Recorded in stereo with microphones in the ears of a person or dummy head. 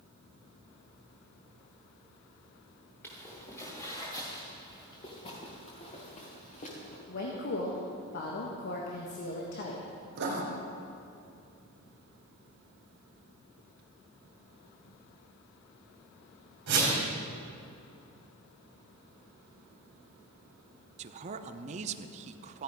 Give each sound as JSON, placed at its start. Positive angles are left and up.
{"t": 3.0, "sound": "footsteps", "side_deg": 20, "distance_m": 5.0}
{"t": 7.1, "sound": "a woman speaking", "side_deg": 55, "distance_m": 1.5}
{"t": 10.2, "sound": "writing", "side_deg": -65, "distance_m": 3.5}
{"t": 16.7, "sound": "a whoosh", "side_deg": -70, "distance_m": 3.5}
{"t": 21.0, "sound": "a man speaking", "side_deg": -35, "distance_m": 0.6}